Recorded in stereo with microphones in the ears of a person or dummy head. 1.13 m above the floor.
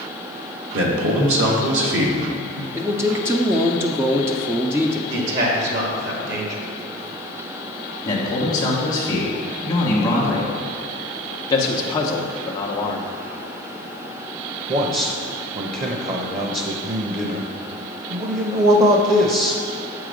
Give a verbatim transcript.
Then pull himself to his feet. It will take too long to go into full detail. The attack is not without danger. Then pull himself to his feet, yawning broadly. Desmond's puzzled, but not alarmed. Once, when Kennicott announced his noon dinner, "What do you know about this?"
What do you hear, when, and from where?
0.7 s a man speaking: 75° right (ahead or behind), 1.4 m
2.7 s a man speaking: 15° right (ahead or behind), 0.5 m
5.1 s a man speaking: 65° right (ahead or behind), 1.9 m
8.1 s a man speaking: 20° left (ahead or behind), 1.5 m
11.5 s a man speaking: 25° left (ahead or behind), 0.7 m
14.7 s a man speaking: 35° right (ahead or behind), 0.6 m